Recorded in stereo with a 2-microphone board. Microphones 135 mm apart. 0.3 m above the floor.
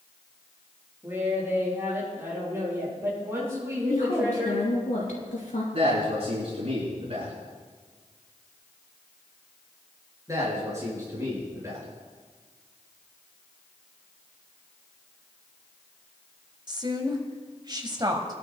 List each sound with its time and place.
1.0 s a woman speaking: 15° right (ahead or behind), 6 m; by 4.9 s 20° right (ahead or behind), 9.5 m
3.9 s a woman speaking: 70° left (ahead or behind), 4.5 m
5.7 s a man speaking: 50° right (ahead or behind), 4.5 m
10.3 s a man speaking: 25° right (ahead or behind), 5 m
16.7 s a woman speaking: 35° right (ahead or behind), 1.4 m